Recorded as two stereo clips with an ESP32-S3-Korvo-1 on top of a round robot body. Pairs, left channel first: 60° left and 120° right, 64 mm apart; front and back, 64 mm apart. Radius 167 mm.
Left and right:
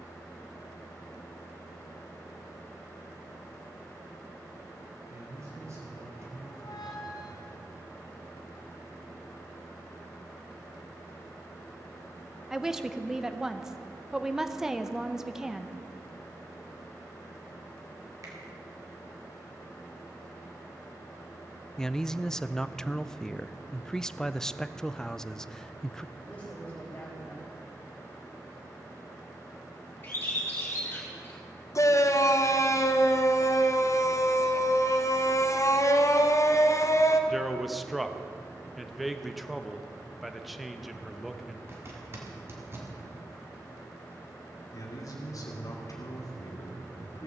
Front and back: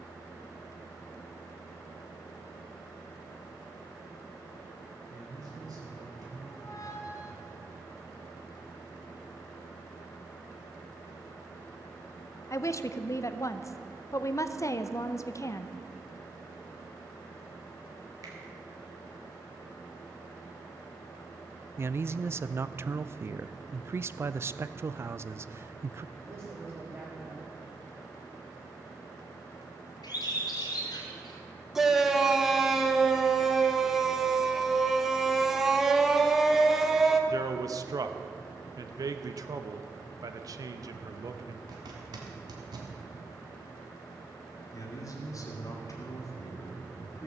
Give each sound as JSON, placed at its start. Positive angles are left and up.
{"t": 5.1, "sound": "a man speaking", "azimuth_deg": -160, "distance_m": 5.0}
{"t": 6.5, "sound": "a squeak", "azimuth_deg": 40, "distance_m": 1.2}
{"t": 12.5, "sound": "a woman speaking", "azimuth_deg": -40, "distance_m": 0.7}
{"t": 18.2, "sound": "a finger snap", "azimuth_deg": -155, "distance_m": 2.5}
{"t": 21.8, "sound": "a man speaking", "azimuth_deg": 140, "distance_m": 0.5}
{"t": 26.1, "sound": "a man speaking", "azimuth_deg": 125, "distance_m": 3.0}
{"t": 30.0, "sound": "a bird", "azimuth_deg": 0, "distance_m": 3.0}
{"t": 31.8, "sound": "a shout", "azimuth_deg": 95, "distance_m": 1.4}
{"t": 37.3, "sound": "a man speaking", "azimuth_deg": 150, "distance_m": 0.9}
{"t": 41.7, "sound": "a zipper", "azimuth_deg": -170, "distance_m": 1.8}
{"t": 44.7, "sound": "a man speaking", "azimuth_deg": 30, "distance_m": 2.0}